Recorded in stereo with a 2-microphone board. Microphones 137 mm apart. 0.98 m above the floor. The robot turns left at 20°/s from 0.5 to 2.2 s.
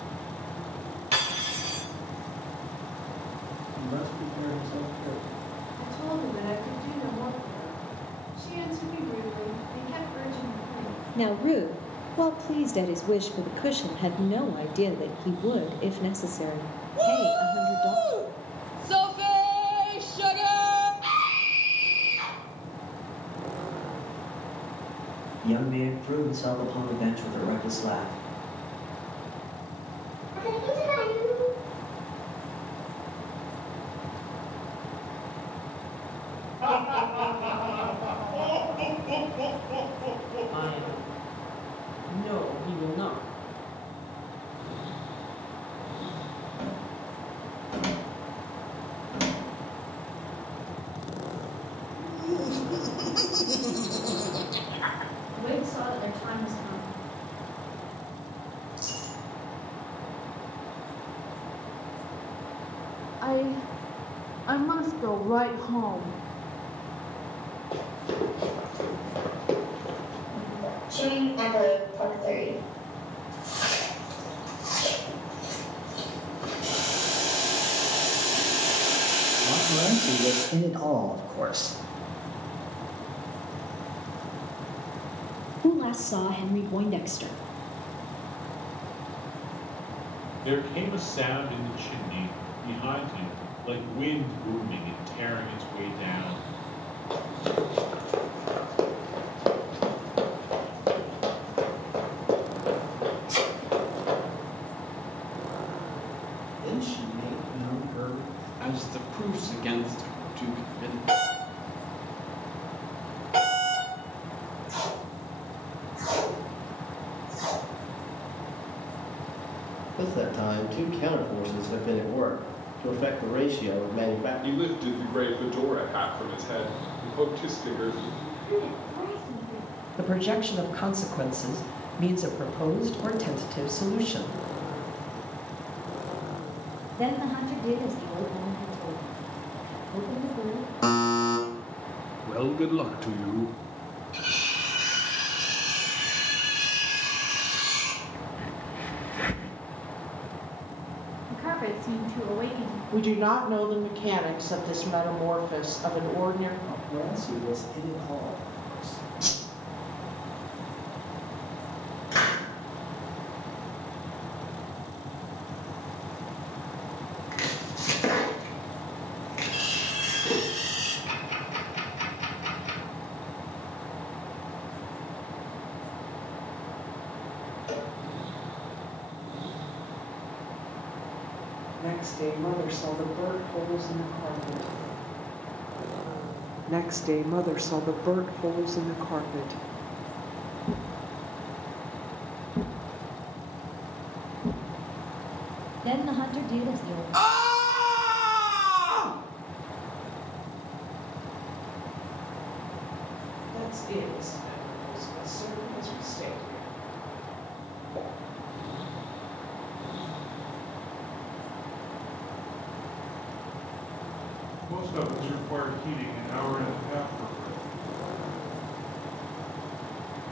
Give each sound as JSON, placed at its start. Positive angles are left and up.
{"t": 1.1, "sound": "cutlery clinking", "side_deg": -60, "distance_m": 2.5}
{"t": 3.8, "sound": "a man speaking", "side_deg": -80, "distance_m": 1.4}
{"t": 5.8, "sound": "a woman speaking", "side_deg": 15, "distance_m": 3.5}
{"t": 11.2, "sound": "a woman speaking", "side_deg": 55, "distance_m": 0.5}
{"t": 17.0, "sound": "a shout", "side_deg": -40, "distance_m": 0.7}
{"t": 21.0, "sound": "a scream", "side_deg": -60, "distance_m": 2.5}
{"t": 25.4, "sound": "a man speaking", "side_deg": 65, "distance_m": 1.9}
{"t": 30.4, "sound": "singing", "side_deg": 5, "distance_m": 4.0}
{"t": 36.6, "sound": "laughter", "side_deg": -60, "distance_m": 2.5}
{"t": 40.5, "sound": "a man speaking", "side_deg": 50, "distance_m": 1.3}
{"t": 46.6, "sound": "a cupboard door", "side_deg": -50, "distance_m": 1.3}
{"t": 52.0, "sound": "laughter", "side_deg": 30, "distance_m": 0.7}
{"t": 55.4, "sound": "a woman speaking", "side_deg": -70, "distance_m": 2.5}
{"t": 58.7, "sound": "a dropped coin", "side_deg": -40, "distance_m": 1.3}
{"t": 63.2, "sound": "a woman speaking", "side_deg": 25, "distance_m": 0.7}
{"t": 67.7, "sound": "running footsteps", "side_deg": 45, "distance_m": 2.0}
{"t": 70.3, "sound": "chewing", "side_deg": 30, "distance_m": 3.5}
{"t": 76.6, "sound": "boiling", "side_deg": -65, "distance_m": 3.0}
{"t": 79.4, "sound": "a man speaking", "side_deg": -30, "distance_m": 0.7}
{"t": 85.6, "sound": "a woman speaking", "side_deg": 65, "distance_m": 0.8}
{"t": 90.4, "sound": "a man speaking", "side_deg": 55, "distance_m": 1.5}
{"t": 97.1, "sound": "running footsteps", "side_deg": 5, "distance_m": 1.1}
{"t": 103.3, "sound": "a thud", "side_deg": -75, "distance_m": 3.5}
{"t": 106.6, "sound": "a man speaking", "side_deg": -80, "distance_m": 3.5}
{"t": 108.6, "sound": "a man speaking", "side_deg": -5, "distance_m": 1.2}
{"t": 111.1, "sound": "a doorbell", "side_deg": -75, "distance_m": 2.5}
{"t": 114.7, "sound": "tape being pulled", "side_deg": -50, "distance_m": 2.5}
{"t": 120.0, "sound": "a man speaking", "side_deg": 80, "distance_m": 1.1}
{"t": 124.4, "sound": "a man speaking", "side_deg": -40, "distance_m": 1.6}
{"t": 128.2, "sound": "a woman speaking", "side_deg": -55, "distance_m": 3.5}
{"t": 130.0, "sound": "a man speaking", "side_deg": 10, "distance_m": 0.9}
{"t": 137.0, "sound": "a woman speaking", "side_deg": -20, "distance_m": 1.3}
{"t": 140.8, "sound": "a buzzer", "side_deg": 30, "distance_m": 1.0}
{"t": 142.3, "sound": "a man speaking", "side_deg": 5, "distance_m": 0.5}
{"t": 144.1, "sound": "cutlery clinking", "side_deg": -65, "distance_m": 1.6}
{"t": 148.2, "sound": "a crack", "side_deg": 10, "distance_m": 0.5}
{"t": 151.3, "sound": "a woman speaking", "side_deg": -20, "distance_m": 1.2}
{"t": 152.9, "sound": "a woman speaking", "side_deg": -40, "distance_m": 1.0}
{"t": 156.6, "sound": "a man speaking", "side_deg": 5, "distance_m": 3.5}
{"t": 159.2, "sound": "a whoosh", "side_deg": -5, "distance_m": 3.0}
{"t": 162.1, "sound": "a hiss", "side_deg": 25, "distance_m": 2.5}
{"t": 167.3, "sound": "chopping", "side_deg": 25, "distance_m": 1.1}
{"t": 169.4, "sound": "cutlery clinking", "side_deg": -65, "distance_m": 1.4}
{"t": 171.1, "sound": "ticking", "side_deg": 65, "distance_m": 1.7}
{"t": 177.7, "sound": "a cowbell", "side_deg": 75, "distance_m": 1.0}
{"t": 181.8, "sound": "a woman speaking", "side_deg": 15, "distance_m": 2.5}
{"t": 186.7, "sound": "a woman speaking", "side_deg": -20, "distance_m": 0.5}
{"t": 190.7, "sound": "a thud", "side_deg": -10, "distance_m": 1.8}
{"t": 195.8, "sound": "a woman speaking", "side_deg": -35, "distance_m": 0.8}
{"t": 197.1, "sound": "a scream", "side_deg": -25, "distance_m": 0.7}
{"t": 203.5, "sound": "a woman speaking", "side_deg": -40, "distance_m": 3.0}
{"t": 207.9, "sound": "a pop", "side_deg": -40, "distance_m": 2.0}
{"t": 214.7, "sound": "a man speaking", "side_deg": 5, "distance_m": 1.8}